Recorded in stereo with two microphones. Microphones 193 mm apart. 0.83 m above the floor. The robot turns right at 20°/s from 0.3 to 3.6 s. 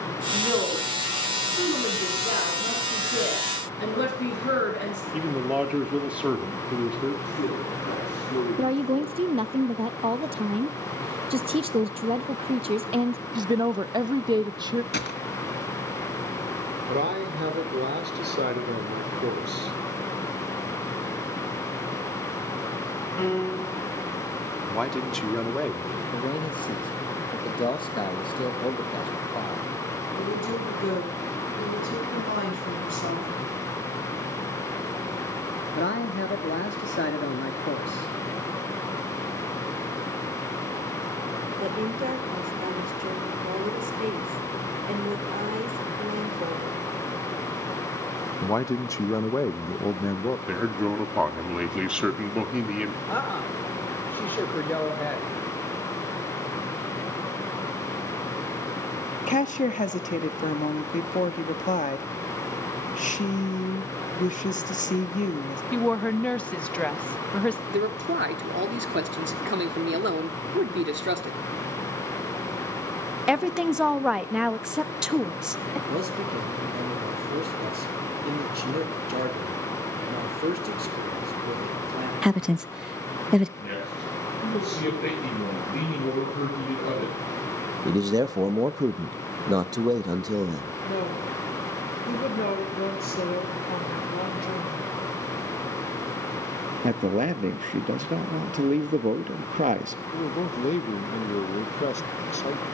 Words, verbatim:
know totally without what we did and what we heard. And even the lodger's little servant produced it. But are you going to do nothing but that all the time? Just teach those dreadful creatures and... He's been over every day to cheer... But I have at last decided on my course. Why didn't you run away? The rain had ceased, but the dull sky was still overcast with cloud. It would do her good. It would take her mind from herself. But I have at last decided on my course. But in darkness I was journeying all over space, and with eyes blindfolded. Why didn't you run away when the old man woke? There had grown upon him lately certain bohemian... Uh-uh. She shook her yellow head. Cashier hesitated for a moment before he replied. She wishes to see you. He wore her nurse's dress. For her... The reply to all these questions, coming from me alone, would be distrusted. Everything's all right now except tools. Thus began the end of our first lesson in the Chinook jargon, and our first experience with a plant. Inhabitants. If it... Yes. You will see a baking one leaning over her heated oven. It is therefore more prudent not to wait until then. No. We would not advance sail on a long journey. At the landing, she does not want to leave the boat and cries. We were both laboring under a repressed excitement.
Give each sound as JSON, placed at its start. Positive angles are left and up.
{"t": 0.3, "sound": "a woman speaking", "azimuth_deg": 5, "distance_m": 8.5}
{"t": 5.1, "sound": "a man speaking", "side_deg": -5, "distance_m": 2.0}
{"t": 7.2, "sound": "a man speaking", "side_deg": 70, "distance_m": 7.5}
{"t": 8.6, "sound": "a woman speaking", "side_deg": -30, "distance_m": 0.7}
{"t": 13.3, "sound": "a woman speaking", "side_deg": -20, "distance_m": 0.6}
{"t": 14.9, "sound": "a gunshot", "side_deg": 60, "distance_m": 1.8}
{"t": 16.9, "sound": "a man speaking", "side_deg": -60, "distance_m": 2.0}
{"t": 23.2, "sound": "a piano", "side_deg": 15, "distance_m": 1.1}
{"t": 24.7, "sound": "a man speaking", "side_deg": 0, "distance_m": 1.4}
{"t": 26.1, "sound": "a man speaking", "side_deg": 25, "distance_m": 1.1}
{"t": 30.2, "sound": "a woman speaking", "side_deg": 85, "distance_m": 7.5}
{"t": 35.8, "sound": "a man speaking", "side_deg": 75, "distance_m": 1.2}
{"t": 41.6, "sound": "a woman speaking", "side_deg": -45, "distance_m": 3.0}
{"t": 48.4, "sound": "a man speaking", "side_deg": 15, "distance_m": 0.6}
{"t": 50.5, "sound": "a man speaking", "side_deg": -5, "distance_m": 1.7}
{"t": 53.1, "sound": "a woman speaking", "side_deg": 10, "distance_m": 3.0}
{"t": 59.3, "sound": "a woman speaking", "side_deg": 40, "distance_m": 1.3}
{"t": 65.7, "sound": "a woman speaking", "side_deg": 5, "distance_m": 1.2}
{"t": 67.7, "sound": "a man speaking", "side_deg": -75, "distance_m": 1.7}
{"t": 73.3, "sound": "a woman speaking", "side_deg": -5, "distance_m": 0.9}
{"t": 75.9, "sound": "a man speaking", "side_deg": -55, "distance_m": 2.5}
{"t": 82.2, "sound": "a woman speaking", "side_deg": -5, "distance_m": 0.6}
{"t": 83.6, "sound": "a man speaking", "side_deg": 60, "distance_m": 9.5}
{"t": 87.8, "sound": "a man speaking", "side_deg": -20, "distance_m": 0.7}
{"t": 90.8, "sound": "a woman speaking", "side_deg": 55, "distance_m": 3.5}
{"t": 96.8, "sound": "a man speaking", "side_deg": -40, "distance_m": 0.9}
{"t": 100.1, "sound": "a man speaking", "side_deg": 35, "distance_m": 0.8}